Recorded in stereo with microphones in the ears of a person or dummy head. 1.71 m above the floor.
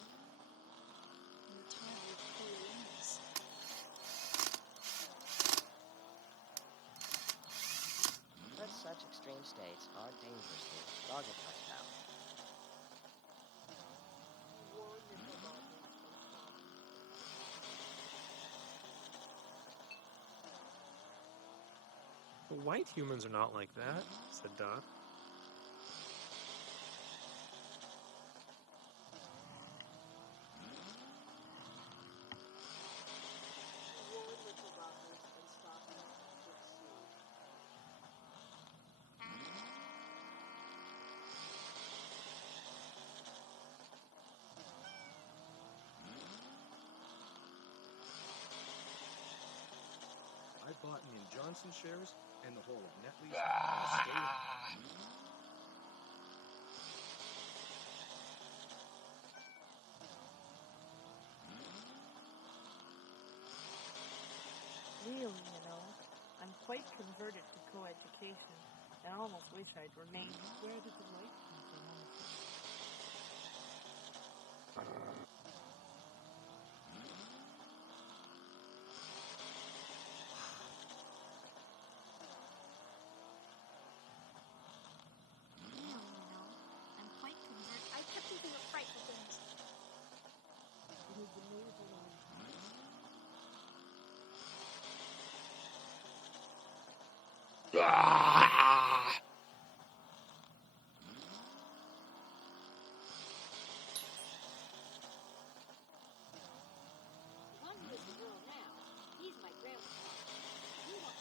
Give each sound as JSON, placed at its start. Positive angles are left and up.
{"t": 1.5, "sound": "a woman speaking", "side_deg": 90}
{"t": 3.4, "sound": "a drill", "side_deg": -75}
{"t": 8.6, "sound": "a man speaking", "side_deg": 0}
{"t": 14.5, "sound": "a woman speaking", "side_deg": -10}
{"t": 19.9, "sound": "a clink", "side_deg": 20}
{"t": 22.5, "sound": "a man speaking", "side_deg": -55}
{"t": 29.3, "sound": "a drawer", "side_deg": 15}
{"t": 33.9, "sound": "a woman speaking", "side_deg": 20}
{"t": 39.2, "sound": "a trumpet", "side_deg": 55}
{"t": 44.8, "sound": "a cat meowing", "side_deg": -40}
{"t": 50.6, "sound": "a man speaking", "side_deg": 65}
{"t": 53.3, "sound": "a scream", "side_deg": 5}
{"t": 59.3, "sound": "a cat meowing", "side_deg": 80}
{"t": 65.0, "sound": "a woman speaking", "side_deg": 15}
{"t": 70.6, "sound": "a woman speaking", "side_deg": -40}
{"t": 74.8, "sound": "boiling", "side_deg": -40}
{"t": 80.3, "sound": "breathing", "side_deg": 65}
{"t": 85.7, "sound": "a woman speaking", "side_deg": -65}
{"t": 87.9, "sound": "a woman speaking", "side_deg": 70}
{"t": 91.1, "sound": "a woman speaking", "side_deg": -75}
{"t": 97.7, "sound": "a scream", "side_deg": 5}
{"t": 104.0, "sound": "a doorbell", "side_deg": -55}
{"t": 107.5, "sound": "a woman speaking", "side_deg": 30}